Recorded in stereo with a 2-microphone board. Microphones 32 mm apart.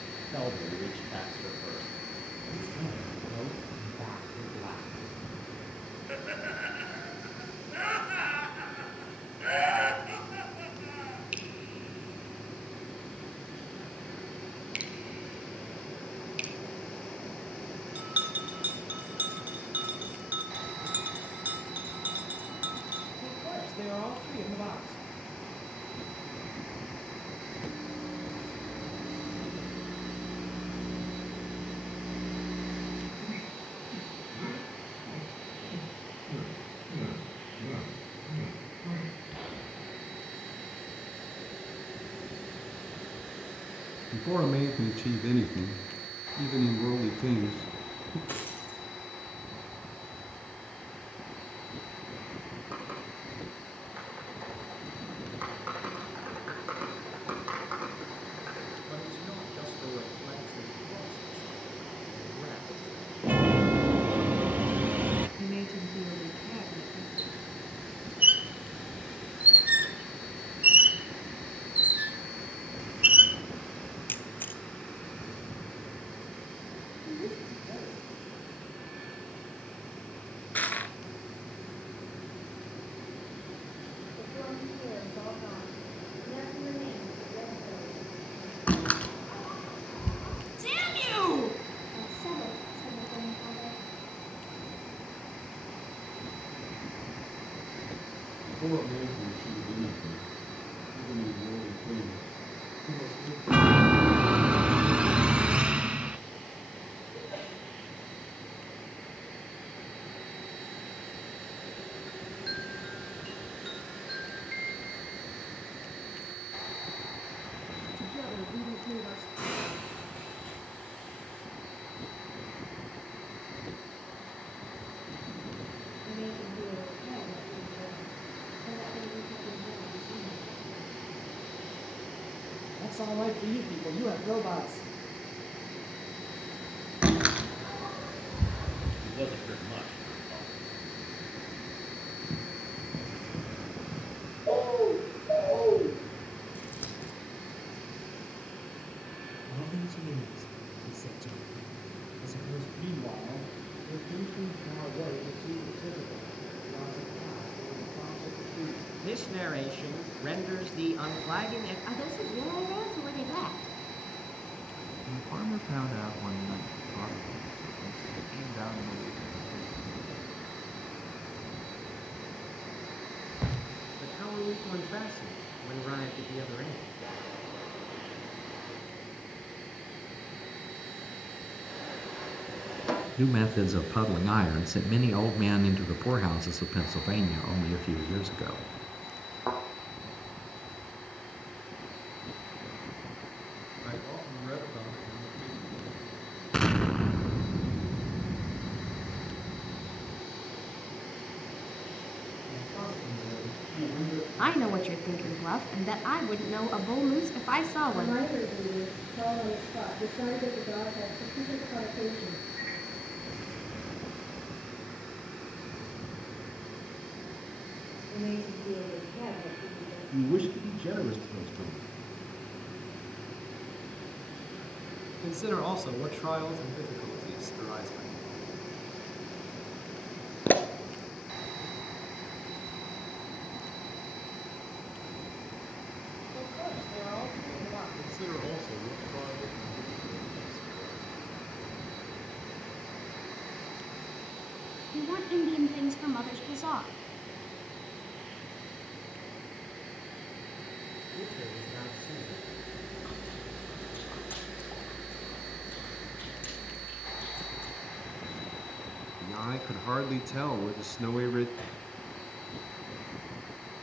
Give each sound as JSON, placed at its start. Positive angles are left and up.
{"t": 0.3, "sound": "a man speaking", "side_deg": 5, "distance_m": 4.5}
{"t": 2.5, "sound": "a man speaking", "side_deg": -50, "distance_m": 5.0}
{"t": 6.1, "sound": "laughter", "side_deg": -40, "distance_m": 3.5}
{"t": 11.3, "sound": "dripping", "side_deg": -35, "distance_m": 2.0}
{"t": 17.9, "sound": "a bell", "side_deg": -55, "distance_m": 1.1}
{"t": 23.2, "sound": "a man speaking", "side_deg": 5, "distance_m": 4.0}
{"t": 27.6, "sound": "a microwave", "side_deg": -25, "distance_m": 2.5}
{"t": 33.2, "sound": "a squeak", "side_deg": -65, "distance_m": 5.0}
{"t": 39.3, "sound": "a gunshot", "side_deg": -15, "distance_m": 4.5}
{"t": 44.1, "sound": "a man speaking", "side_deg": -5, "distance_m": 1.4}
{"t": 48.3, "sound": "a dropped coin", "side_deg": 70, "distance_m": 5.5}
{"t": 52.7, "sound": "typing on a keyboard", "side_deg": -55, "distance_m": 5.0}
{"t": 58.9, "sound": "a man speaking", "side_deg": -35, "distance_m": 2.0}
{"t": 63.2, "sound": "a chime", "side_deg": -60, "distance_m": 0.7}
{"t": 65.4, "sound": "a woman speaking", "side_deg": -5, "distance_m": 1.7}
{"t": 67.2, "sound": "a squeak", "side_deg": -50, "distance_m": 0.5}
{"t": 74.1, "sound": "a camera shutter", "side_deg": 80, "distance_m": 0.7}
{"t": 77.0, "sound": "a man speaking", "side_deg": -15, "distance_m": 8.5}
{"t": 80.5, "sound": "crushing", "side_deg": 60, "distance_m": 0.9}
{"t": 84.2, "sound": "a woman speaking", "side_deg": 65, "distance_m": 4.5}
{"t": 88.7, "sound": "a door slam", "side_deg": 45, "distance_m": 1.5}
{"t": 90.6, "sound": "a shout", "side_deg": 15, "distance_m": 1.3}
{"t": 91.9, "sound": "a woman speaking", "side_deg": 25, "distance_m": 8.5}
{"t": 98.4, "sound": "a man speaking", "side_deg": -20, "distance_m": 5.0}
{"t": 103.5, "sound": "a chime", "side_deg": -30, "distance_m": 0.5}
{"t": 107.1, "sound": "a sneeze", "side_deg": 70, "distance_m": 7.5}
{"t": 112.1, "sound": "a chime", "side_deg": -5, "distance_m": 1.7}
{"t": 118.0, "sound": "a woman speaking", "side_deg": -10, "distance_m": 1.6}
{"t": 119.4, "sound": "a hiss", "side_deg": 35, "distance_m": 9.5}
{"t": 126.1, "sound": "a woman speaking", "side_deg": 15, "distance_m": 4.0}
{"t": 132.8, "sound": "a man speaking", "side_deg": 5, "distance_m": 4.0}
{"t": 137.0, "sound": "a door slam", "side_deg": -35, "distance_m": 2.0}
{"t": 139.0, "sound": "a man speaking", "side_deg": -45, "distance_m": 2.5}
{"t": 142.2, "sound": "tapping", "side_deg": -30, "distance_m": 3.5}
{"t": 144.5, "sound": "a bird", "side_deg": 50, "distance_m": 7.5}
{"t": 146.6, "sound": "scissors", "side_deg": 85, "distance_m": 2.5}
{"t": 149.5, "sound": "a man speaking", "side_deg": 0, "distance_m": 2.5}
{"t": 152.8, "sound": "a man speaking", "side_deg": -60, "distance_m": 3.0}
{"t": 154.7, "sound": "a man speaking", "side_deg": 40, "distance_m": 3.0}
{"t": 159.0, "sound": "a man speaking", "side_deg": -25, "distance_m": 1.3}
{"t": 161.9, "sound": "a woman speaking", "side_deg": 40, "distance_m": 2.0}
{"t": 165.1, "sound": "a man speaking", "side_deg": -35, "distance_m": 1.3}
{"t": 169.7, "sound": "a thud", "side_deg": -30, "distance_m": 3.5}
{"t": 174.0, "sound": "a man speaking", "side_deg": 35, "distance_m": 2.5}
{"t": 177.0, "sound": "a drawer", "side_deg": 10, "distance_m": 4.0}
{"t": 183.2, "sound": "a man speaking", "side_deg": -15, "distance_m": 1.3}
{"t": 189.5, "sound": "a thud", "side_deg": -40, "distance_m": 5.0}
{"t": 193.8, "sound": "a man speaking", "side_deg": 0, "distance_m": 2.5}
{"t": 196.5, "sound": "an explosion", "side_deg": 20, "distance_m": 0.5}
{"t": 202.5, "sound": "a man speaking", "side_deg": 25, "distance_m": 10.0}
{"t": 204.4, "sound": "a woman speaking", "side_deg": 30, "distance_m": 1.4}
{"t": 207.9, "sound": "a woman speaking", "side_deg": -30, "distance_m": 3.5}
{"t": 212.6, "sound": "a microwave", "side_deg": -40, "distance_m": 8.5}
{"t": 218.1, "sound": "a woman speaking", "side_deg": 65, "distance_m": 9.0}
{"t": 220.1, "sound": "a man speaking", "side_deg": -30, "distance_m": 2.0}
{"t": 225.2, "sound": "a man speaking", "side_deg": -5, "distance_m": 1.7}
{"t": 230.5, "sound": "a pop", "side_deg": 65, "distance_m": 1.1}
{"t": 236.3, "sound": "a man speaking", "side_deg": 15, "distance_m": 7.0}
{"t": 238.0, "sound": "a man speaking", "side_deg": -20, "distance_m": 2.0}
{"t": 244.9, "sound": "a woman speaking", "side_deg": -20, "distance_m": 1.2}
{"t": 251.2, "sound": "a man speaking", "side_deg": -50, "distance_m": 3.5}
{"t": 252.5, "sound": "chewing", "side_deg": 75, "distance_m": 6.5}
{"t": 259.2, "sound": "a man speaking", "side_deg": 0, "distance_m": 1.2}
{"t": 261.6, "sound": "a gunshot", "side_deg": 55, "distance_m": 7.0}